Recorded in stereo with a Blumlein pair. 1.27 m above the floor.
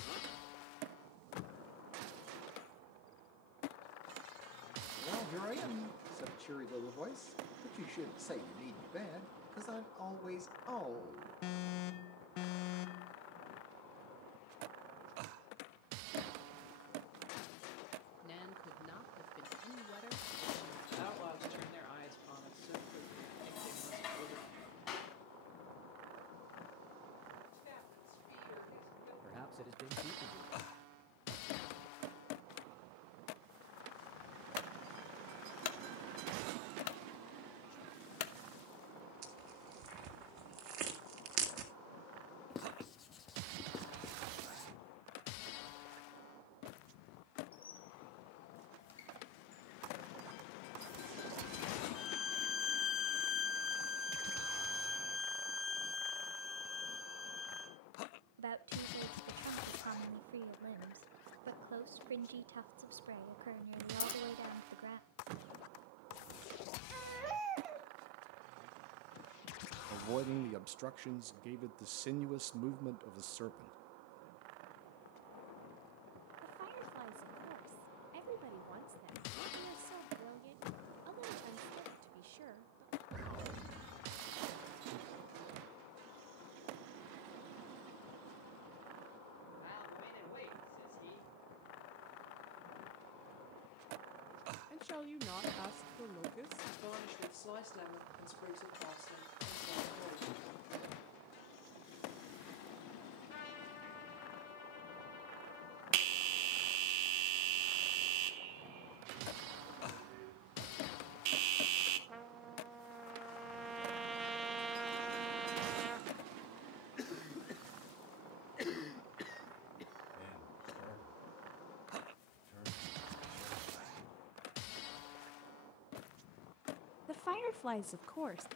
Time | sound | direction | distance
5.0 | a man speaking | 10° left | 2.5 m
11.4 | an alarm | 40° left | 0.9 m
18.2 | a woman speaking | 30° left | 1.9 m
20.9 | a woman speaking | 45° left | 3.5 m
23.4 | dishes clattering | 35° left | 7 m
24.9 | a clap | 30° left | 6.5 m
27.5 | a woman speaking | 65° left | 5 m
29.2 | a man speaking | 15° right | 1.3 m
34.6 | a clunk | 50° left | 0.8 m
39.2 | tearing paper | 40° right | 2.0 m
42.5 | writing | 20° left | 1.5 m
47.5 | a squeak | 65° left | 2.5 m
52.0 | a violin | 25° left | 1.6 m
58.4 | a woman speaking | 65° right | 0.7 m
64.0 | scissors | 55° left | 1.3 m
66.9 | a baby crying | 30° right | 1.7 m
69.9 | a man speaking | 45° right | 0.6 m
76.4 | a woman speaking | 55° right | 0.6 m
83.1 | an explosion | 30° right | 2.5 m
89.6 | a man speaking | 70° left | 3.5 m
94.7 | a woman speaking | 5° right | 0.7 m
96.8 | a woman speaking | 50° left | 3.5 m
103.3 | a trumpet | 60° left | 6.5 m
105.9 | a bell | 45° right | 1.1 m
112.1 | a trumpet | 15° right | 1.2 m
117.0 | a cough | 20° left | 1.3 m
120.2 | a man speaking | 40° left | 6 m
127.1 | a woman speaking | 5° left | 0.6 m